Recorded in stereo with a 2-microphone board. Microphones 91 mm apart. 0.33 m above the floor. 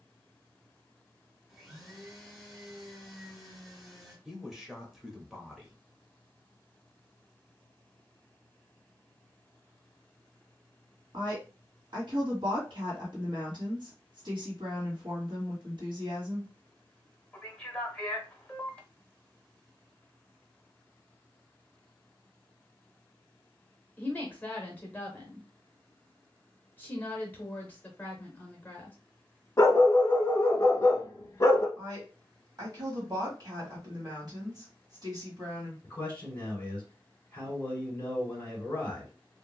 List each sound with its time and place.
1.5 s a blender: 5° right (ahead or behind), 1.6 m
4.2 s a man speaking: 5° right (ahead or behind), 0.9 m
11.1 s a woman speaking: 60° right (ahead or behind), 2 m
17.3 s a man speaking: 10° left (ahead or behind), 0.9 m
24.0 s a woman speaking: 15° left (ahead or behind), 0.9 m
29.6 s a dog barking: 30° left (ahead or behind), 0.6 m
31.8 s a woman speaking: 45° right (ahead or behind), 1.6 m
35.8 s a man speaking: 15° left (ahead or behind), 1.3 m